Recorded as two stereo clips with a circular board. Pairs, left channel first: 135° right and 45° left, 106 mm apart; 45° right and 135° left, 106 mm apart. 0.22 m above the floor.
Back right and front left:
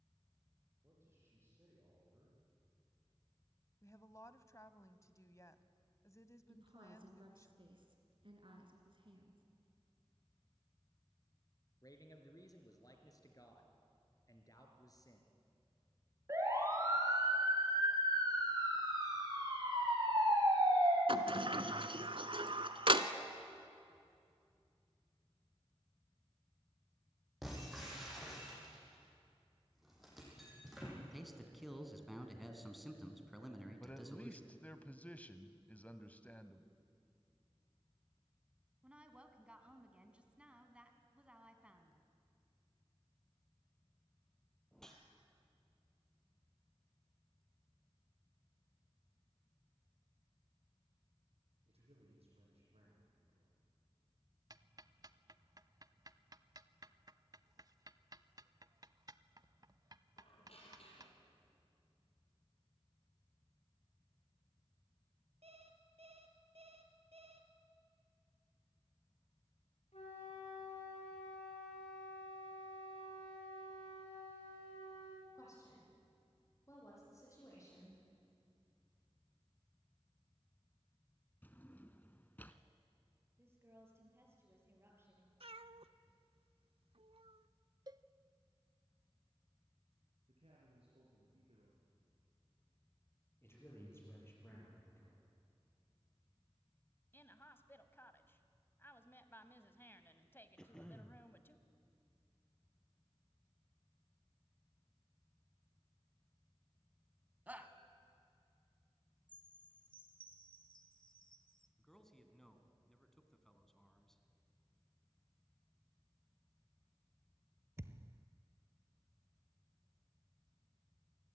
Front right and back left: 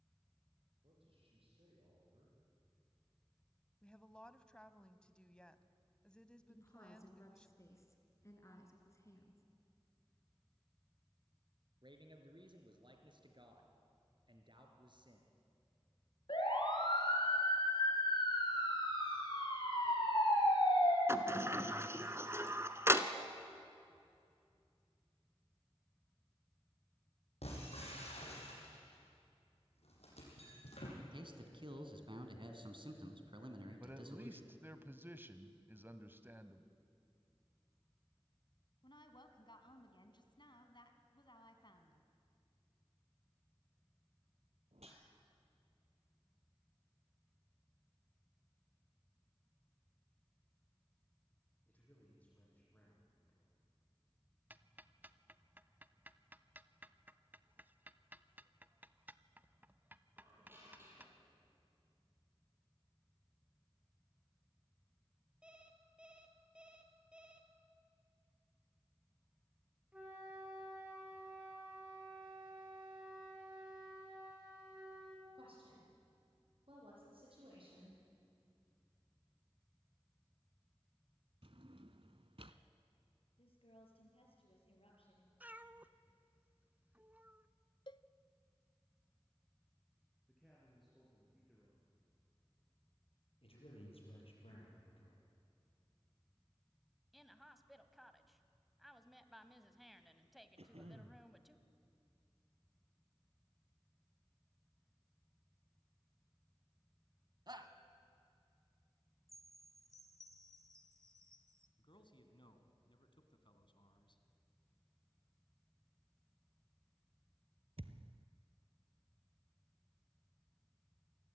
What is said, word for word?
What does she say, Oliver? We have a lot of traveling to do yet, as it has been planned. He paused and rubbed his face and eyes with his hands. Raving of the reason was likeness to God, and doubt was sin. A case that kills is bound to have some symptoms preliminary but to dissolution. But at least their position is understandable. When I woke and got home again just now, that was how I found them. It's really just reddish brown. Question. Well, what's the situation? This girl's tempestuous eruptions. The cavern is open either way. It's really just reddish brown in color. In a hospital cottage, I was met by Missus Harrington and taken to a little room with two... Ah! The girls he had known never took the fellow's arms.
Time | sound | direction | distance
0.8 | a man speaking | 110° left | 9 m
3.8 | a woman speaking | 115° right | 1.0 m
6.5 | a woman speaking | 15° left | 3 m
11.8 | a man speaking | 175° left | 3 m
16.3 | a siren | 15° right | 3 m
21.1 | a sliding door | 75° left | 1.0 m
27.4 | breaking glass | 45° right | 6.5 m
31.0 | a man speaking | 135° left | 2.5 m
33.8 | a man speaking | 170° left | 1.1 m
38.8 | a woman speaking | 30° right | 2 m
44.7 | a whoosh | 140° left | 3 m
51.6 | a man speaking | 30° left | 8 m
54.5 | ticking | 70° left | 0.6 m
60.2 | a squeak | 155° right | 5.5 m
65.4 | an alarm clock | 55° left | 2 m
69.9 | a flute | 145° right | 7.5 m
75.3 | a woman speaking | 165° left | 9.5 m
81.4 | a drawer | 155° left | 0.9 m
83.4 | a woman speaking | 20° right | 5.5 m
85.4 | a cat meowing | 65° left | 0.6 m
87.9 | a cowbell | 5° right | 0.5 m
90.3 | a man speaking | 45° left | 4.5 m
93.4 | a man speaking | 70° right | 7 m
97.1 | a woman speaking | 135° right | 1.2 m
100.6 | throat clearing | 145° left | 1.9 m
107.5 | a shout | 115° left | 1.4 m
109.3 | a chime | 165° right | 1.0 m
111.8 | a man speaking | 50° right | 2 m
117.8 | a thud | 110° left | 0.7 m